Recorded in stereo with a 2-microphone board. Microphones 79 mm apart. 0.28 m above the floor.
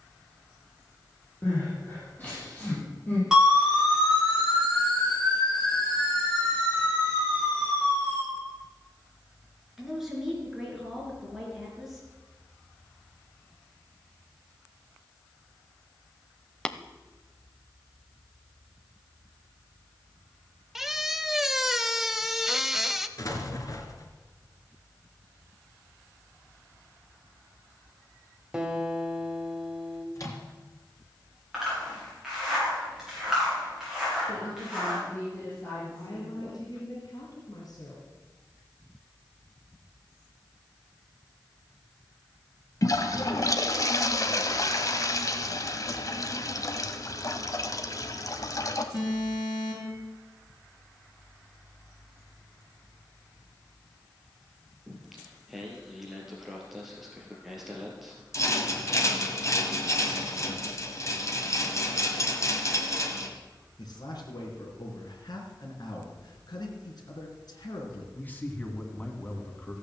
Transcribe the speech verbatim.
And there was to meet the great hall with the white atlas. Hej, jag gillar inte att prata så jag ska sjunga istället. He slashed away for over half an hour, cutting each other terribly. We see here what might well have occurred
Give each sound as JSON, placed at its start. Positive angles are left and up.
{"t": 1.4, "sound": "crying", "side_deg": 25, "distance_m": 8.0}
{"t": 3.3, "sound": "a siren", "side_deg": -10, "distance_m": 6.5}
{"t": 9.8, "sound": "a man speaking", "side_deg": -5, "distance_m": 4.5}
{"t": 16.6, "sound": "tapping", "side_deg": 10, "distance_m": 0.7}
{"t": 20.8, "sound": "a squeak", "side_deg": -5, "distance_m": 0.5}
{"t": 23.2, "sound": "an explosion", "side_deg": 50, "distance_m": 1.6}
{"t": 28.5, "sound": "a guitar", "side_deg": -10, "distance_m": 1.4}
{"t": 30.1, "sound": "a microwave", "side_deg": 45, "distance_m": 2.5}
{"t": 31.5, "sound": "a zipper", "side_deg": -5, "distance_m": 6.5}
{"t": 34.3, "sound": "a woman speaking", "side_deg": 30, "distance_m": 5.0}
{"t": 35.8, "sound": "a woman speaking", "side_deg": 60, "distance_m": 2.5}
{"t": 42.8, "sound": "a toilet flushing", "side_deg": 50, "distance_m": 1.1}
{"t": 48.9, "sound": "an alarm", "side_deg": 55, "distance_m": 5.0}
{"t": 54.9, "sound": "singing", "side_deg": -5, "distance_m": 3.0}
{"t": 58.3, "sound": "a rattle", "side_deg": 45, "distance_m": 1.7}
{"t": 63.8, "sound": "a man speaking", "side_deg": 65, "distance_m": 3.5}
{"t": 68.2, "sound": "a man speaking", "side_deg": 25, "distance_m": 2.0}